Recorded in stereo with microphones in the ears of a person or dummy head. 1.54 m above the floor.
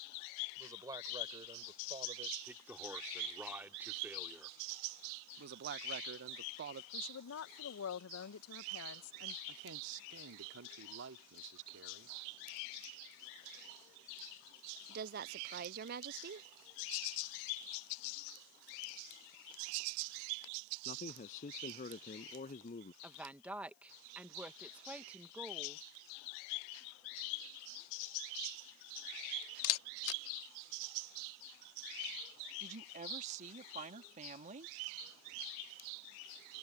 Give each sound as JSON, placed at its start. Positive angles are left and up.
{"t": 0.6, "sound": "a man speaking", "side_deg": -10}
{"t": 2.4, "sound": "a man speaking", "side_deg": -5}
{"t": 5.4, "sound": "a man speaking", "side_deg": -50}
{"t": 6.9, "sound": "a woman speaking", "side_deg": 75}
{"t": 9.5, "sound": "a man speaking", "side_deg": -60}
{"t": 14.9, "sound": "a woman speaking", "side_deg": -45}
{"t": 20.9, "sound": "a man speaking", "side_deg": 45}
{"t": 23.0, "sound": "a woman speaking", "side_deg": -5}
{"t": 29.6, "sound": "a camera shutter", "side_deg": 75}
{"t": 32.6, "sound": "a woman speaking", "side_deg": -35}